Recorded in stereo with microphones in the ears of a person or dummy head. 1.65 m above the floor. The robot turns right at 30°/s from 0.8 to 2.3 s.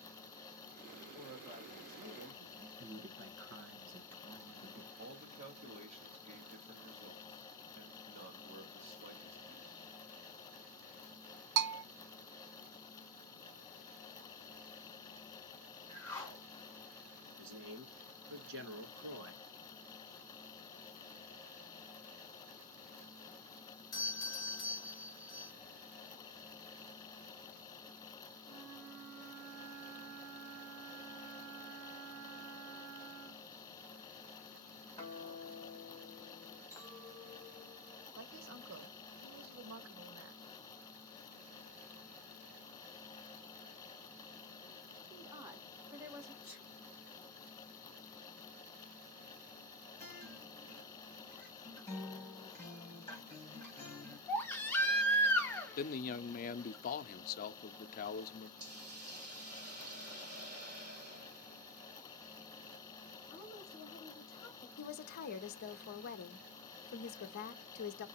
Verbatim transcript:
Or as I would say, polluted by crimes and crime. All the calculations gave different results, and none were of the slightest use. His name was General Croy. Then the young man bethought himself of the talisman. Almost he had even talked. He was attired as though for a wedding, from his cravat to his double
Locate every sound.
1.1 s a man speaking: 175° right, 2 m; by 2.7 s 140° right, 2 m
2.8 s a man speaking: 75° right (ahead or behind), 1.6 m
5.0 s a man speaking: 40° right (ahead or behind), 2 m
11.6 s a bell: 70° right (ahead or behind), 0.6 m
15.9 s a whoosh: 15° left (ahead or behind), 3.5 m
17.4 s a man speaking: 70° right (ahead or behind), 1.8 m
23.9 s a doorbell: 25° left (ahead or behind), 1.4 m
28.5 s a flute: 70° right (ahead or behind), 1.3 m
35.0 s a guitar: 20° left (ahead or behind), 2.5 m
36.7 s a clink: 20° left (ahead or behind), 2.5 m
38.1 s a woman speaking: 85° right, 1.4 m
45.1 s a woman speaking: 10° right (ahead or behind), 1.9 m
46.4 s a sneeze: 10° right (ahead or behind), 3 m
50.0 s a guitar: 15° left (ahead or behind), 3.5 m
54.3 s a baby crying: 15° left (ahead or behind), 1.2 m
55.8 s a man speaking: 45° left (ahead or behind), 0.6 m
58.6 s a hiss: 45° right (ahead or behind), 2.5 m
63.3 s a woman speaking: 25° left (ahead or behind), 1.6 m
64.8 s a woman speaking: 60° left (ahead or behind), 0.7 m